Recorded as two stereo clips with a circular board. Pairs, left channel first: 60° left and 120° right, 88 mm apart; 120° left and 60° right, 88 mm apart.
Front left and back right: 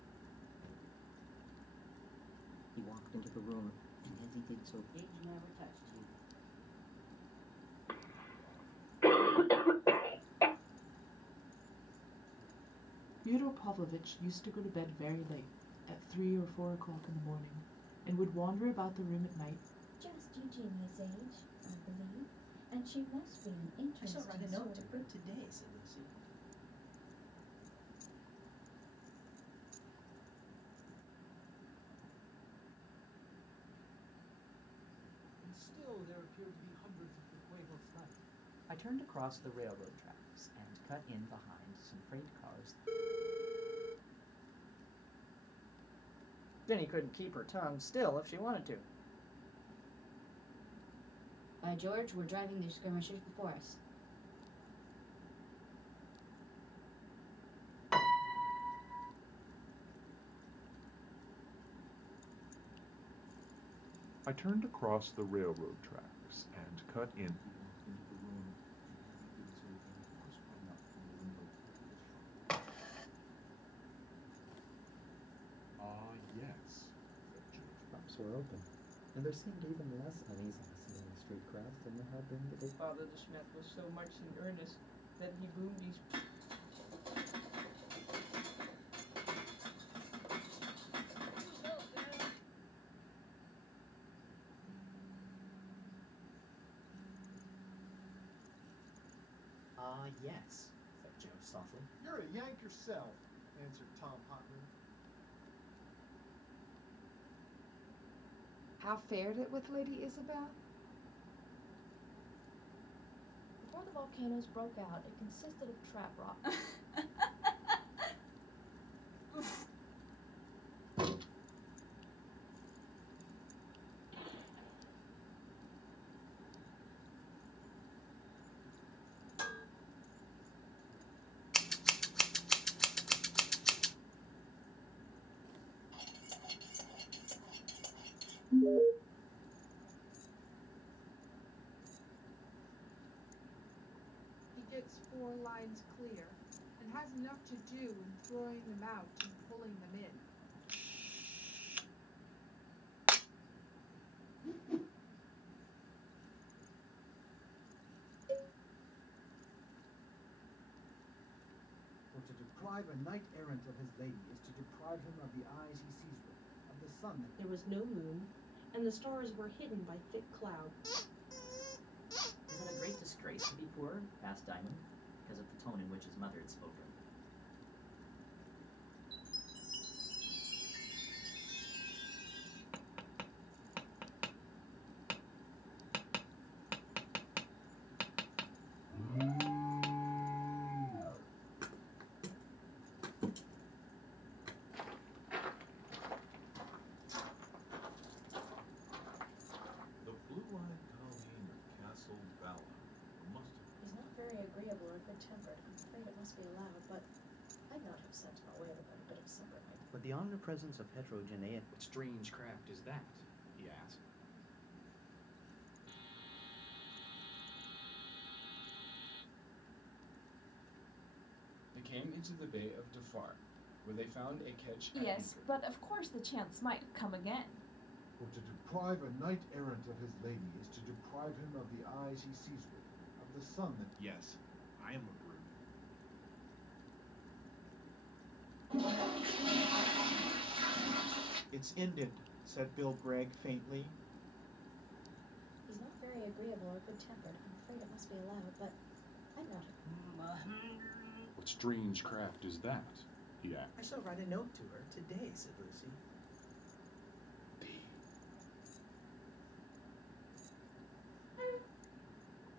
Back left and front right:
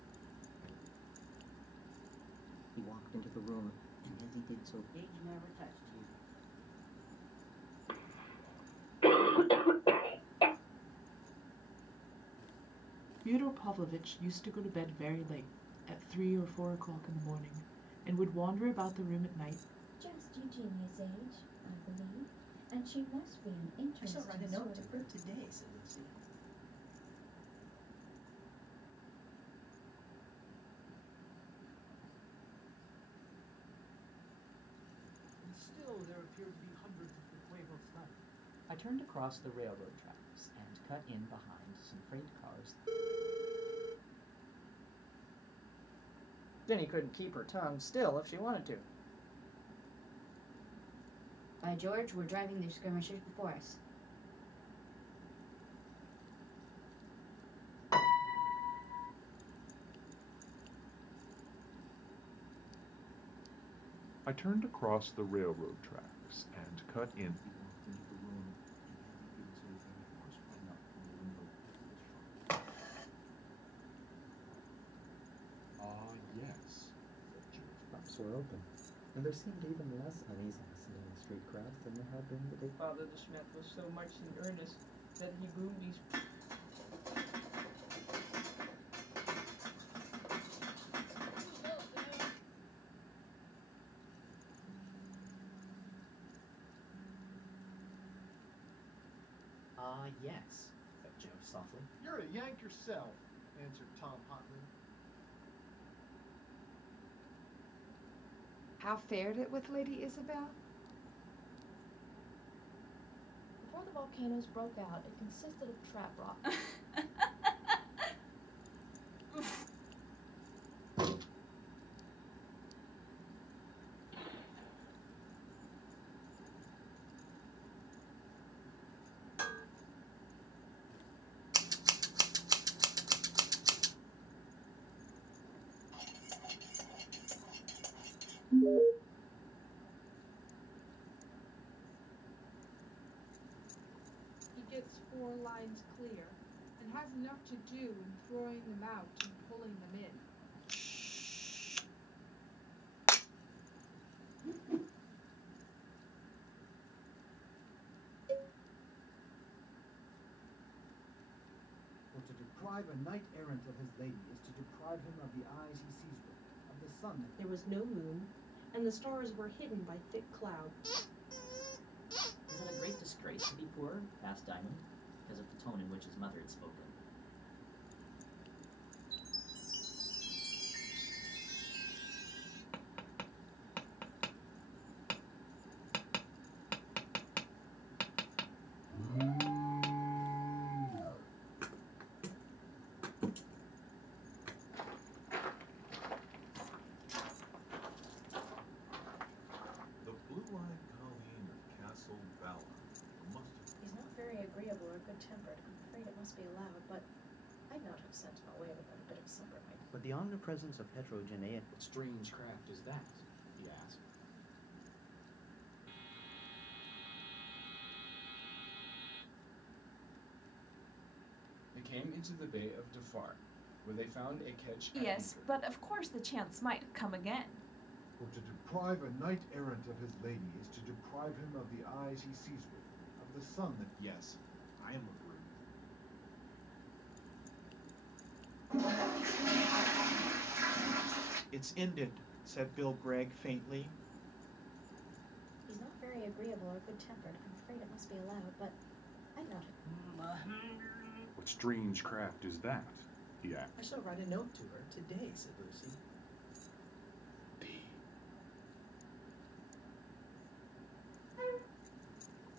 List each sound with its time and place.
0.6 s a cupboard door: 115° right, 2 m
2.8 s a man speaking: 85° left, 0.8 m
4.9 s a man speaking: 125° right, 1.9 m
7.9 s a cough: 120° left, 1.7 m
13.2 s a woman speaking: 30° left, 1.1 m
20.0 s a woman speaking: 100° right, 1.8 m
24.0 s a man speaking: 95° right, 1.8 m
35.4 s a man speaking: 130° right, 3 m
38.7 s a man speaking: 80° right, 1.1 m
42.9 s a phone ringing: 60° right, 0.6 m
46.7 s a man speaking: 95° left, 0.8 m
51.6 s a woman speaking: 120° right, 2 m
57.9 s a piano: 140° left, 1.0 m
64.3 s a man speaking: 175° right, 0.6 m
67.4 s a man speaking: 165° right, 1.8 m
72.5 s a crack: 120° left, 1.0 m
75.8 s a man speaking: 80° right, 1.2 m
77.9 s a man speaking: 100° right, 2.5 m
82.8 s a woman speaking: 95° right, 1.8 m
86.1 s dishes clattering: 120° right, 1.5 m
91.4 s a child speaking: 125° left, 0.9 m
94.6 s a phone buzzing: 125° right, 3 m
99.8 s a man speaking: 170° right, 1.6 m
102.0 s a man speaking: 170° right, 1.7 m
108.8 s a woman speaking: 160° right, 1.2 m
113.6 s a woman speaking: 90° left, 1.3 m
116.4 s a giggle: 40° left, 0.8 m
121.0 s a crack: 95° right, 0.7 m
124.1 s a gunshot: 105° right, 2.5 m
129.4 s dishes clattering: 125° right, 2 m
131.5 s scissors: 25° right, 0.5 m
135.9 s cutlery clinking: 120° right, 3 m
138.5 s an alarm: straight behind, 1.3 m
144.6 s a woman speaking: 115° left, 1.4 m
149.2 s a camera shutter: 165° right, 0.5 m
153.1 s breaking glass: 175° left, 0.6 m
154.4 s a whoosh: 10° right, 0.6 m
158.3 s a cowbell: 85° right, 1.0 m
162.1 s a man speaking: 110° left, 1.2 m
167.4 s a woman speaking: 110° right, 1.6 m
170.8 s a squeak: 100° left, 0.9 m
172.5 s a man speaking: 120° left, 1.0 m
179.1 s a chime: 110° right, 3 m
182.7 s tapping: straight behind, 1.1 m
188.9 s an alarm: 125° left, 1.6 m
191.6 s a thud: 120° right, 1.7 m
194.7 s footsteps: 150° left, 1.6 m; by 199.9 s 125° right, 3 m
200.0 s a man speaking: 115° right, 2 m
203.8 s a woman speaking: 135° right, 3 m
209.9 s a man speaking: straight behind, 0.8 m
211.7 s a man speaking: 145° left, 1.4 m
215.9 s a buzzer: 125° right, 2.5 m
221.7 s a man speaking: 100° right, 1.8 m
224.9 s a woman speaking: 30° left, 1.0 m
228.2 s a man speaking: 115° right, 2 m
234.0 s a man speaking: 165° left, 1.0 m
238.7 s a toilet flushing: 120° right, 0.8 m
241.5 s a man speaking: 150° right, 1.3 m
245.7 s a woman speaking: 135° right, 3.5 m
249.8 s singing: 130° right, 3.5 m
251.4 s a man speaking: 55° left, 0.7 m
253.8 s a man speaking: 120° left, 1.5 m
257.6 s whispering: 10° left, 0.6 m
261.4 s a flute: 115° right, 1.4 m